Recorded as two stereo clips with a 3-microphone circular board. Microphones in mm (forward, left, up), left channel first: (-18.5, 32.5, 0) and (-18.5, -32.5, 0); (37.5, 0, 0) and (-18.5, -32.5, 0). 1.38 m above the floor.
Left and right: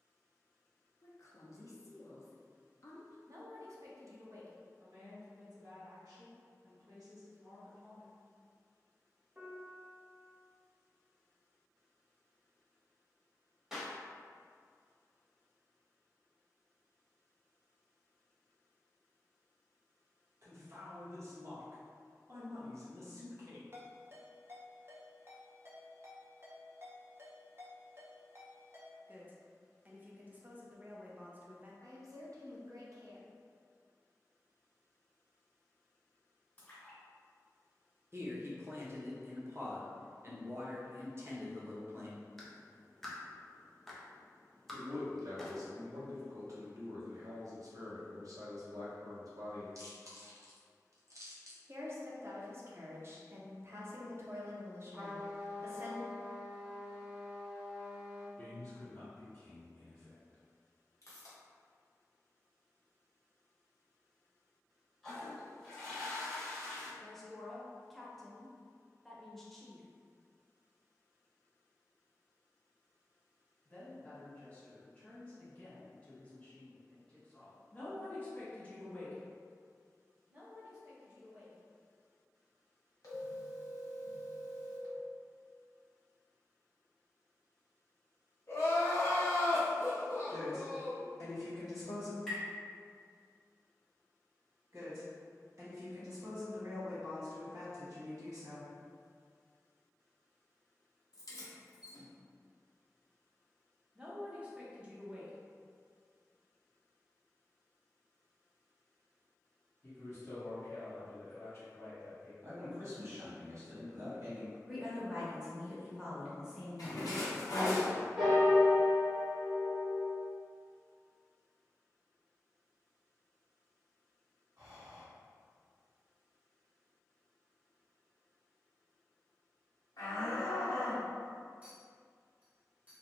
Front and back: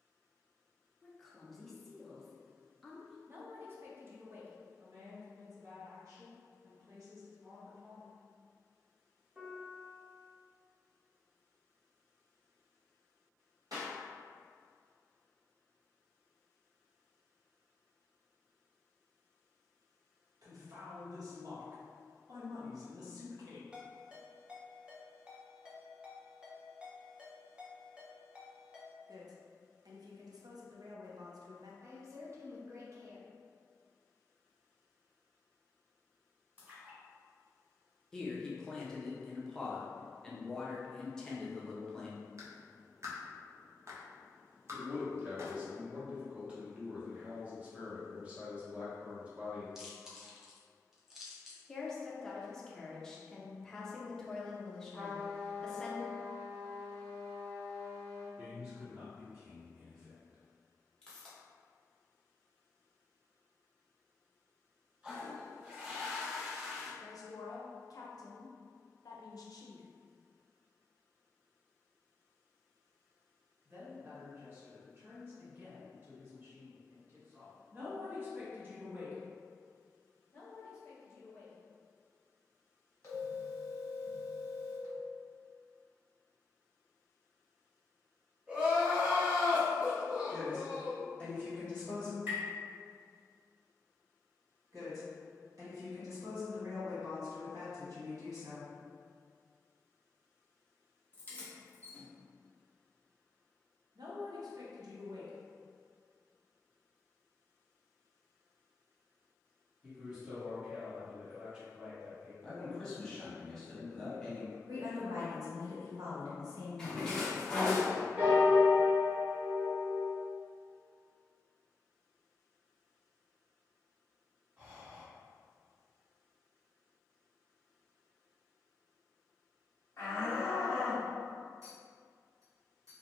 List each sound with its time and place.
1.0 s a woman speaking: 115° left, 0.6 m
3.3 s a man speaking: 105° right, 0.5 m
4.8 s a woman speaking: 125° right, 1.4 m
9.3 s a piano: 100° right, 0.6 m
13.7 s a clap: 170° right, 1.0 m
20.4 s a man speaking: 130° right, 0.8 m
23.7 s a ringtone: 80° right, 0.5 m
29.1 s a woman speaking: 155° right, 0.5 m
31.8 s a woman speaking: 110° right, 0.7 m
36.6 s a splash: 150° left, 1.6 m
38.1 s a man speaking: 50° right, 0.6 m
42.4 s a clap: 175° left, 0.5 m
44.7 s a man speaking: 85° right, 0.8 m
49.8 s chewing: 70° right, 0.5 m
51.7 s a woman speaking: 50° right, 0.5 m
54.9 s a trumpet: 30° right, 1.4 m
58.4 s a man speaking: 155° left, 0.9 m
61.0 s a pop: 105° left, 0.8 m
65.0 s a toilet flushing: 170° left, 1.1 m
67.0 s a woman speaking: straight ahead, 0.5 m
73.7 s a woman speaking: 160° left, 1.2 m
77.7 s a man speaking: 150° left, 1.4 m
80.3 s a man speaking: 40° right, 0.8 m
83.0 s a phone ringing: 65° left, 1.0 m
88.5 s crying: 135° left, 0.6 m
90.3 s a woman speaking: 90° left, 0.6 m
92.3 s tapping: 170° left, 1.3 m
94.7 s a woman speaking: 125° right, 1.4 m
101.1 s keys jangling: 90° left, 0.6 m
104.0 s a man speaking: 165° right, 0.7 m
109.8 s a man speaking: 135° left, 1.1 m
112.4 s a man speaking: 55° right, 1.2 m
114.7 s a woman speaking: 170° right, 0.9 m
116.8 s a splash: 105° left, 0.7 m
118.2 s a piano: 160° right, 0.6 m
124.6 s breathing: 105° right, 1.6 m
130.0 s a shout: 70° left, 0.7 m
131.6 s a clink: 150° right, 1.1 m